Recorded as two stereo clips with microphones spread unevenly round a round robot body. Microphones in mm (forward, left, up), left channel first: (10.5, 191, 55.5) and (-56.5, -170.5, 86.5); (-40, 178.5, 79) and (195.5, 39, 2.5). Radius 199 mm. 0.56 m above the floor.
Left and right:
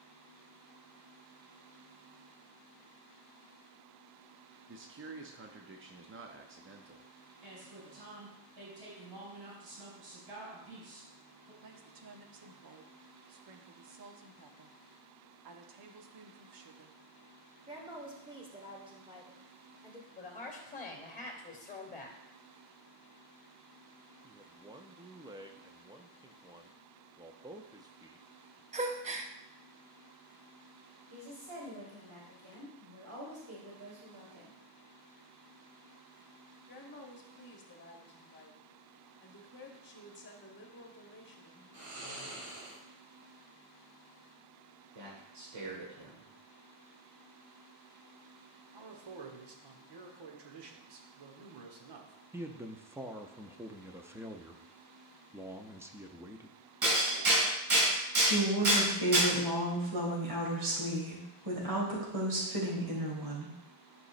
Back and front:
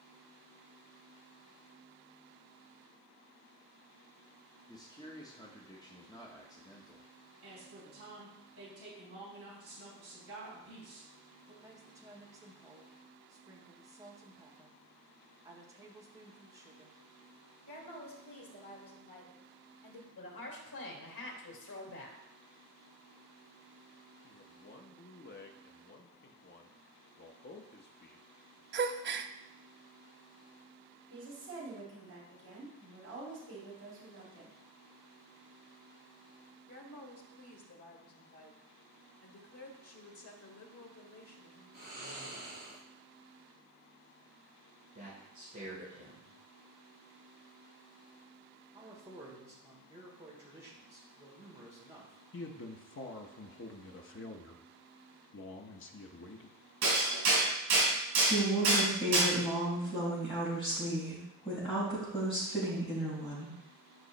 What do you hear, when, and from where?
4.7 s a man speaking: 115° right, 0.8 m
7.4 s a woman speaking: 70° right, 3.5 m
11.6 s a woman speaking: 95° right, 1.1 m
17.7 s a woman speaking: straight behind, 2 m
20.1 s a woman speaking: 145° left, 2.5 m
24.2 s a man speaking: 175° right, 0.7 m
28.7 s a gasp: 30° right, 0.6 m
31.1 s a woman speaking: 45° right, 2.5 m
36.7 s a woman speaking: 120° left, 1.7 m
41.7 s snoring: 85° right, 3 m
45.0 s a man speaking: 90° right, 1.9 m
48.7 s a man speaking: 105° right, 1.5 m
52.3 s a man speaking: 175° left, 0.8 m
56.8 s hammering: 35° right, 4.5 m
58.2 s a woman speaking: 130° right, 3 m